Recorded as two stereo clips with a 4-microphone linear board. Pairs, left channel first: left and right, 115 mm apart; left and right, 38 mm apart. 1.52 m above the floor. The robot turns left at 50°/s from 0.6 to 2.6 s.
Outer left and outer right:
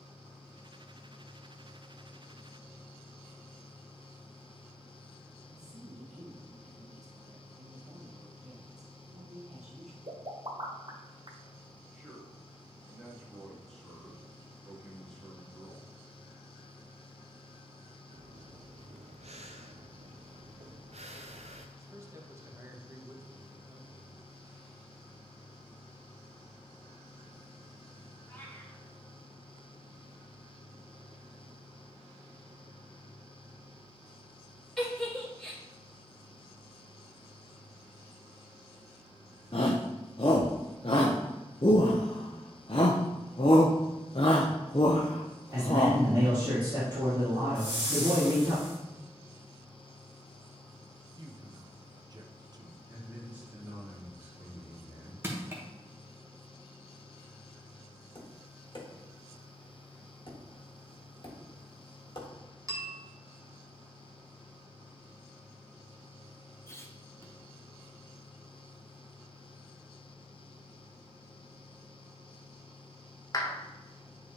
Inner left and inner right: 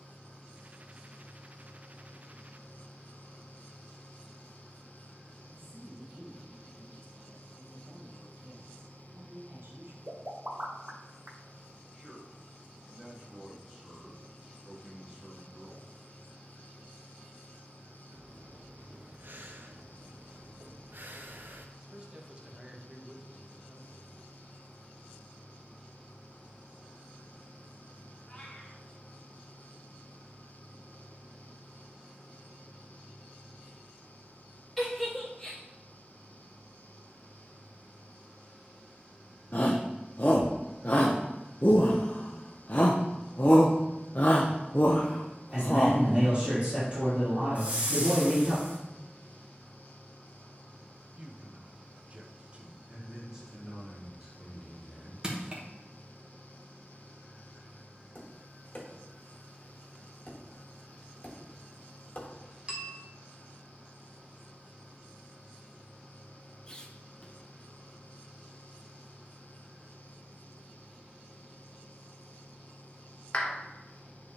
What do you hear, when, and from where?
5.4 s a woman speaking: 80° right, 1.4 m
10.1 s a pop: 45° right (ahead or behind), 0.9 m
11.9 s a man speaking: centre (ahead or behind), 3 m
18.1 s breathing: 70° right (ahead or behind), 0.6 m
21.8 s a man speaking: 25° right (ahead or behind), 1.1 m
28.3 s a cat meowing: 20° left (ahead or behind), 1.5 m
34.8 s a giggle: 5° left (ahead or behind), 2.0 m
39.5 s a shout: 50° left (ahead or behind), 0.6 m
45.5 s a man speaking: 20° right (ahead or behind), 3 m
47.5 s a whoosh: 40° right (ahead or behind), 1.9 m
51.2 s a man speaking: 35° right (ahead or behind), 0.9 m
52.9 s a man speaking: 15° right (ahead or behind), 2.5 m
55.2 s crushing: 20° right (ahead or behind), 1.3 m
58.1 s tapping: 40° left (ahead or behind), 1.4 m
62.7 s a bell: 30° right (ahead or behind), 1.3 m
66.7 s a squeak: 20° left (ahead or behind), 0.6 m
73.3 s a clap: 30° left (ahead or behind), 1.0 m